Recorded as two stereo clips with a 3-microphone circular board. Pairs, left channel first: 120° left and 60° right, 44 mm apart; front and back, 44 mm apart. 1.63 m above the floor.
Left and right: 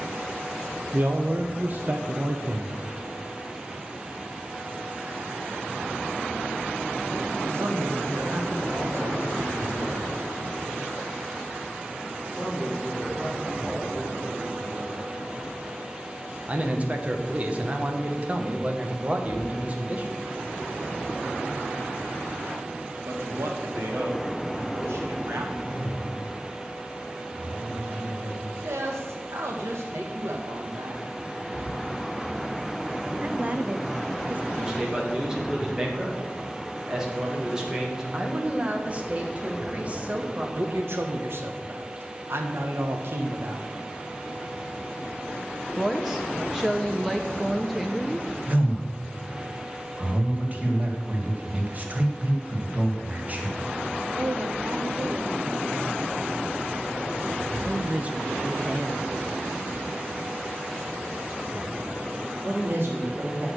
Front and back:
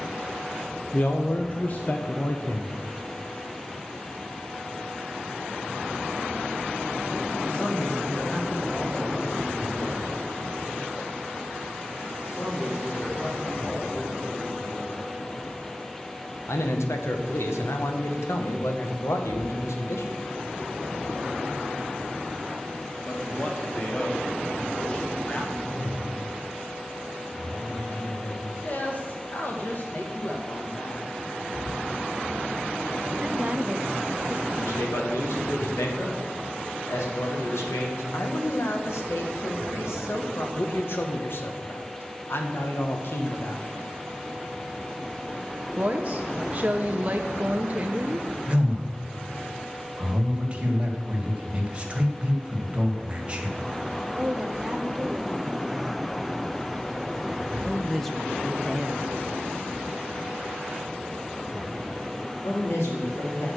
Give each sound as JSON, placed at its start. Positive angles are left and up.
{"t": 0.9, "sound": "a man speaking", "azimuth_deg": -35, "distance_m": 0.8}
{"t": 7.4, "sound": "a man speaking", "azimuth_deg": -60, "distance_m": 1.7}
{"t": 12.2, "sound": "a man speaking", "azimuth_deg": 5, "distance_m": 3.0}
{"t": 16.5, "sound": "a man speaking", "azimuth_deg": 0, "distance_m": 1.4}
{"t": 23.1, "sound": "a man speaking", "azimuth_deg": -65, "distance_m": 2.0}
{"t": 25.6, "sound": "a man speaking", "azimuth_deg": 0, "distance_m": 3.0}
{"t": 28.6, "sound": "a woman speaking", "azimuth_deg": -50, "distance_m": 1.9}
{"t": 33.2, "sound": "a woman speaking", "azimuth_deg": -115, "distance_m": 0.6}
{"t": 34.5, "sound": "a man speaking", "azimuth_deg": 15, "distance_m": 2.5}
{"t": 38.1, "sound": "a woman speaking", "azimuth_deg": 0, "distance_m": 1.7}
{"t": 40.6, "sound": "a man speaking", "azimuth_deg": -35, "distance_m": 1.4}
{"t": 45.8, "sound": "a woman speaking", "azimuth_deg": -140, "distance_m": 0.6}
{"t": 48.5, "sound": "a man speaking", "azimuth_deg": -115, "distance_m": 1.7}
{"t": 54.1, "sound": "a woman speaking", "azimuth_deg": -110, "distance_m": 0.6}
{"t": 57.6, "sound": "a woman speaking", "azimuth_deg": -80, "distance_m": 0.6}
{"t": 62.4, "sound": "a woman speaking", "azimuth_deg": -25, "distance_m": 3.5}